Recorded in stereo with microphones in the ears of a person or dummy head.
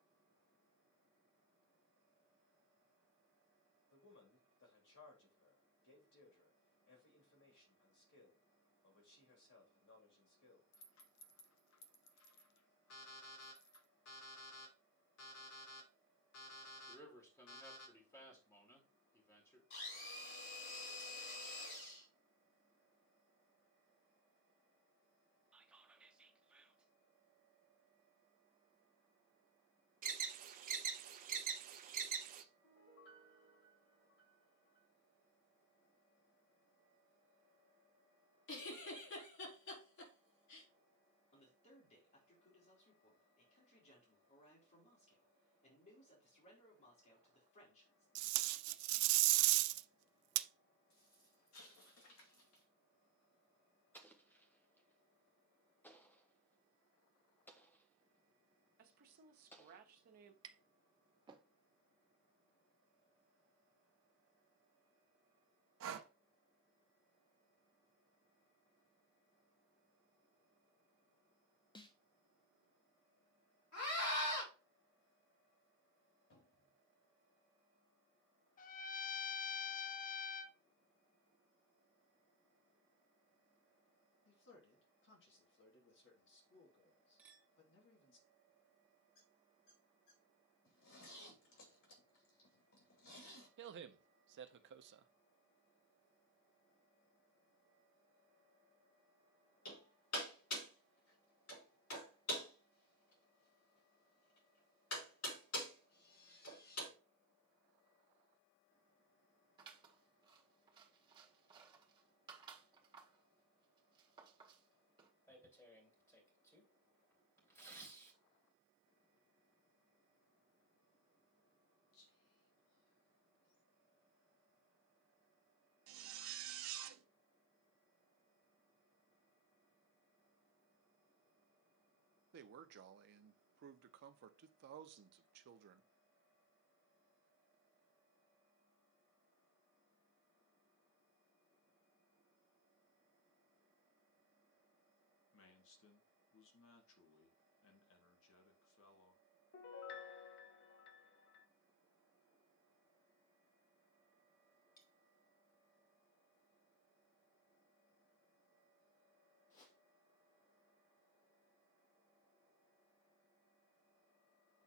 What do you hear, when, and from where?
3.9 s a man speaking: 75° left (ahead or behind), 3 m
10.7 s a rattle: 85° left, 0.7 m
12.9 s an alarm clock: 70° left (ahead or behind), 3 m
16.9 s a man speaking: 15° left (ahead or behind), 2.5 m
19.7 s a blender: 50° left (ahead or behind), 4 m
25.5 s whispering: 10° right (ahead or behind), 1.1 m
30.0 s an alarm: 40° right (ahead or behind), 0.7 m
32.6 s a piano: 70° left (ahead or behind), 5.5 m
38.5 s a giggle: 60° left (ahead or behind), 4 m
41.3 s a man speaking: 50° left (ahead or behind), 3.5 m
48.1 s tape being pulled: 85° right, 0.7 m
50.9 s an explosion: 80° left, 2 m
53.9 s an explosion: 10° left (ahead or behind), 1.1 m
58.8 s a woman speaking: 50° right (ahead or behind), 1.2 m
60.4 s tapping: 25° right (ahead or behind), 0.8 m
65.8 s breathing: 65° right (ahead or behind), 0.8 m
71.8 s a snare drum: 25° left (ahead or behind), 0.6 m
73.7 s a scream: 90° left, 4 m
76.3 s a cupboard door: 80° left, 4 m
78.6 s a trumpet: 45° left (ahead or behind), 0.6 m
84.2 s a man speaking: 65° left (ahead or behind), 3 m
87.2 s a clink: 15° right (ahead or behind), 1.1 m
89.2 s a squeak: 65° left (ahead or behind), 5 m
90.7 s a zipper: 65° left (ahead or behind), 2.5 m
93.6 s a man speaking: 60° right (ahead or behind), 0.8 m
99.7 s hammering: 80° left, 5.5 m
105.9 s a zipper: 70° left (ahead or behind), 5.5 m
109.6 s scissors: 25° right (ahead or behind), 1.9 m
115.3 s tearing paper: 10° left (ahead or behind), 2.5 m
121.9 s whispering: 70° left (ahead or behind), 2.5 m
125.9 s a zipper: 75° right (ahead or behind), 0.9 m
132.3 s a man speaking: 55° right (ahead or behind), 0.7 m
145.3 s a man speaking: 70° left (ahead or behind), 2.0 m
149.5 s a piano: 55° left (ahead or behind), 0.7 m
154.8 s a dropped coin: 40° left (ahead or behind), 2.5 m
159.5 s a whoosh: 35° left (ahead or behind), 2 m